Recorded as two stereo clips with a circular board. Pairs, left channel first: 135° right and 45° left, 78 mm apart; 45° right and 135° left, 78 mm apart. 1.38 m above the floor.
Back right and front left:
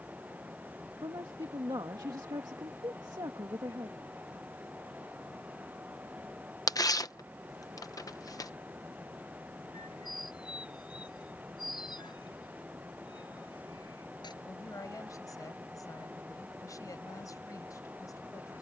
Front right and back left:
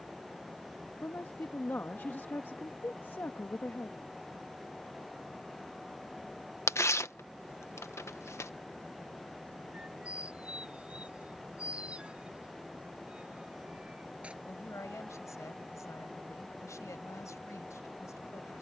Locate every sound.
1.0 s a woman speaking: 15° left
6.7 s tearing paper: 95° right
9.7 s a squeak: 150° right
14.4 s a woman speaking: 95° right